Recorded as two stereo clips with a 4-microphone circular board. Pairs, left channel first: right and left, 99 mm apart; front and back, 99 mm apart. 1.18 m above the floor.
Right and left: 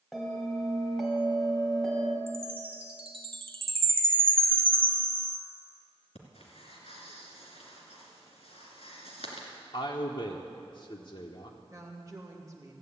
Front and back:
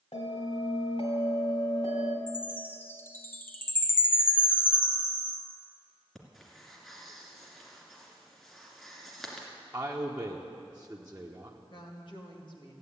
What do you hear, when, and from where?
0.1 s a bell: straight ahead, 2.5 m
2.3 s a chime: 70° left, 1.2 m
6.2 s breathing: 85° right, 2.5 m
9.7 s a man speaking: 110° right, 1.1 m
11.7 s a woman speaking: 35° left, 2 m